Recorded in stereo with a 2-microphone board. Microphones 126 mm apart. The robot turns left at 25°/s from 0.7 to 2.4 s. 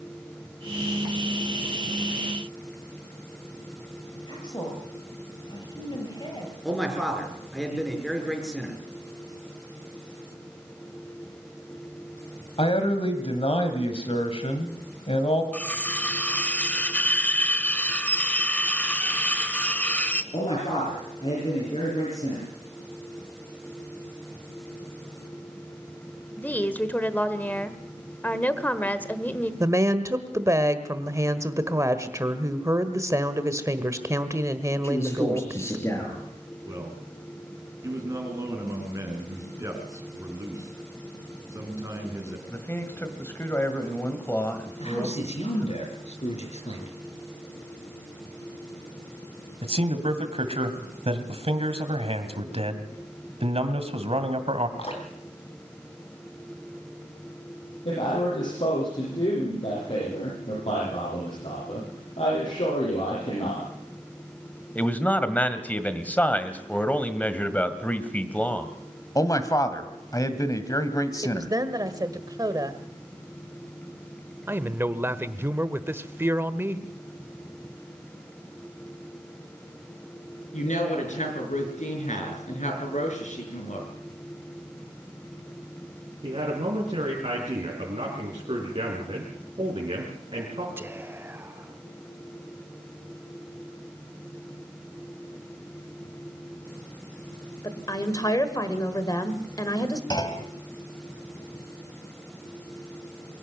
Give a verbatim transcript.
Axel, oh, my Father, I have been a very great sinner. I utterly deny the assertion, and all... Oh, my Father, I have been a very great sinner. These, retorted Laudonnière, are no comrades of mutiny. The man took the bag from the hands of the coadjutor, who heard the sound of his fingers counting and handling the gold. To sit down. Well, he was not alone among men whose depths were loose. Sometime his... The Phoenix took the screwdriver in one claw and threw up... It's yonder, Scrooge exclaimed. It seemed a perfect picture that the fingers of her hands were dead. The numbness was running up her arm. If I were disposed to do that favor, replied Pablo Mustafa, I assure you I cannot. It was not a manatee of any size, for it only measured about three feet long. Oh, my Father, I have been a very great sinner. It was then that I said to Clodagh, I am in no laughing humor with this fear on me. You know what a temper Ruth Dean has, and how ferocious she can look. He had a momentary idea of knocking Scrooge down with it, holding it, and talking. But I am tired of fighting over them, and I had to...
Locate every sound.
4.3 s a woman speaking: 35° left (ahead or behind), 6 m
6.7 s a man speaking: 5° left (ahead or behind), 5.5 m
12.6 s a man speaking: 50° left (ahead or behind), 1.9 m
15.5 s cutlery clinking: 10° left (ahead or behind), 0.8 m
20.3 s a man speaking: 50° left (ahead or behind), 7.5 m
26.4 s a woman speaking: 15° left (ahead or behind), 1.1 m
29.6 s a woman speaking: 25° right (ahead or behind), 1.4 m
34.8 s a man speaking: 20° left (ahead or behind), 6 m
36.6 s a man speaking: 25° right (ahead or behind), 4.5 m
42.5 s a man speaking: 20° left (ahead or behind), 1.9 m
44.8 s a man speaking: 60° left (ahead or behind), 6 m
49.6 s a man speaking: 50° right (ahead or behind), 2 m
54.8 s dripping: 50° left (ahead or behind), 3 m
57.9 s a man speaking: 60° left (ahead or behind), 9 m
64.8 s a man speaking: 15° left (ahead or behind), 1.6 m
69.2 s a man speaking: 30° left (ahead or behind), 1.6 m
71.2 s a woman speaking: 30° right (ahead or behind), 1.3 m
74.5 s a man speaking: 20° right (ahead or behind), 0.8 m
80.5 s a woman speaking: 70° left (ahead or behind), 6 m
86.2 s a man speaking: 45° right (ahead or behind), 4.5 m
90.8 s whispering: 20° right (ahead or behind), 1.1 m
97.6 s a woman speaking: 30° left (ahead or behind), 1.6 m
100.1 s a clunk: 35° left (ahead or behind), 1.6 m